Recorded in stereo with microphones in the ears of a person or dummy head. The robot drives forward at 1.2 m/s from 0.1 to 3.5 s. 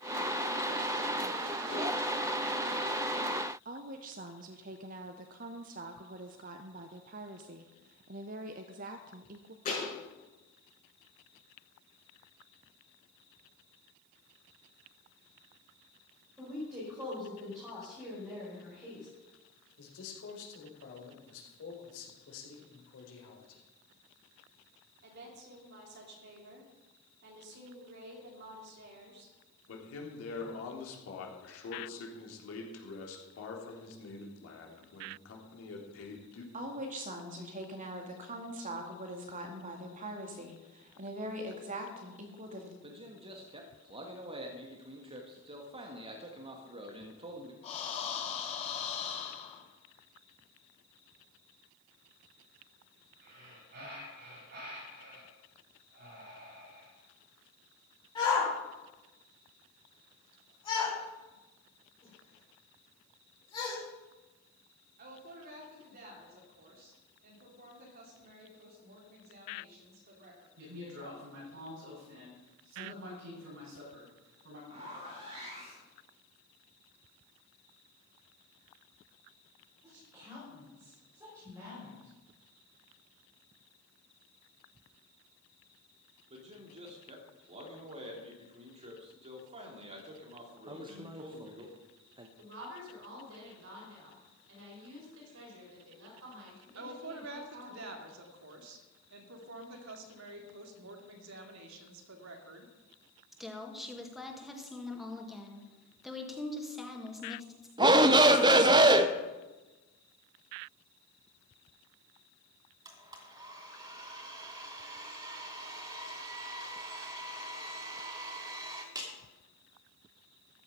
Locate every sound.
3.6 s a woman speaking: 50° right (ahead or behind), 0.7 m
9.7 s a thud: 50° left (ahead or behind), 6.5 m
16.4 s a woman speaking: 10° right (ahead or behind), 5 m
19.8 s a man speaking: 85° left, 4 m
25.0 s a woman speaking: 55° right (ahead or behind), 3 m
29.7 s a man speaking: 85° left, 3 m
36.5 s a woman speaking: 35° right (ahead or behind), 2 m
42.8 s a man speaking: 25° right (ahead or behind), 1.4 m
47.6 s breathing: 35° left (ahead or behind), 2 m
53.2 s breathing: 55° right (ahead or behind), 6.5 m
58.1 s a shout: 30° left (ahead or behind), 4.5 m
65.0 s a woman speaking: 45° right (ahead or behind), 4 m
70.6 s a man speaking: 65° right (ahead or behind), 7.5 m
74.7 s a zipper: 30° right (ahead or behind), 8 m
79.8 s a woman speaking: 10° right (ahead or behind), 6 m
86.3 s a man speaking: 30° right (ahead or behind), 2.5 m
90.7 s a man speaking: 20° right (ahead or behind), 1.0 m
92.4 s a woman speaking: 80° right, 4.5 m
96.8 s a woman speaking: 70° right (ahead or behind), 2 m
103.3 s a woman speaking: 5° right (ahead or behind), 1.7 m
107.8 s a shout: 20° right (ahead or behind), 0.7 m
112.8 s a blender: 25° right (ahead or behind), 1.7 m
119.0 s a clap: 15° right (ahead or behind), 2.5 m